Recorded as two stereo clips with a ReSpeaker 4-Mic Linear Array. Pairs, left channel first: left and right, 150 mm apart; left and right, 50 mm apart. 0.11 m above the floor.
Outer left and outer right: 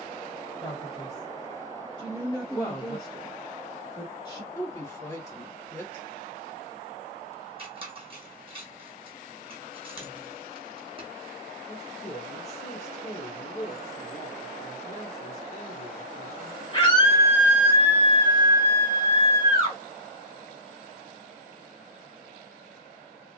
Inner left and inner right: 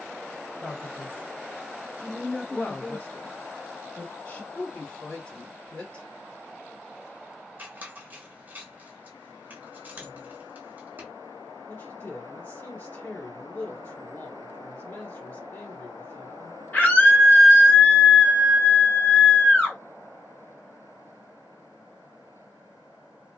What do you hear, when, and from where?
0.6 s a man speaking: 40° left (ahead or behind), 2 m; by 3.0 s 35° left (ahead or behind), 1.6 m
2.0 s a woman speaking: 30° left (ahead or behind), 1.2 m
4.5 s a woman speaking: 20° left (ahead or behind), 1.9 m
7.6 s a squeak: 35° right (ahead or behind), 1.0 m
11.7 s a man speaking: 45° left (ahead or behind), 1.8 m
16.7 s a scream: 40° left (ahead or behind), 2 m